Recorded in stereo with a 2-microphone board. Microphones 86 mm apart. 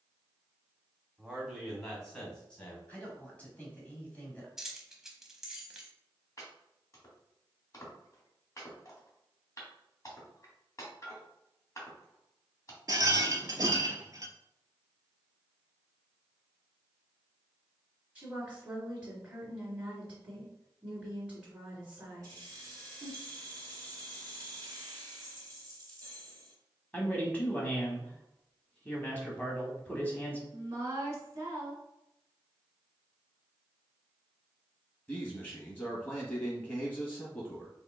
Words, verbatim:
I don't want to think that anything that She walked slowly to the curtain and nodded to the Nubian to draw it aside. I'm ready too, I am. Here Master Bartle put his hands... Marcel! These machines are planted in caves of sepulture,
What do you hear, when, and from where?
1.2 s a man speaking: 10° right (ahead or behind), 1.9 m; by 2.8 s 15° left (ahead or behind), 1.9 m
2.9 s a man speaking: 15° left (ahead or behind), 1.4 m
4.6 s keys jangling: 5° right (ahead or behind), 0.7 m
6.4 s chopping: 35° left (ahead or behind), 1.6 m
12.9 s a rattle: 45° right (ahead or behind), 0.7 m
18.1 s a woman speaking: 10° right (ahead or behind), 2 m
22.2 s keys jangling: 40° right (ahead or behind), 1.9 m
26.9 s a man speaking: 20° left (ahead or behind), 1.2 m
30.5 s a woman speaking: 35° right (ahead or behind), 1.8 m
35.1 s a man speaking: 20° left (ahead or behind), 1.9 m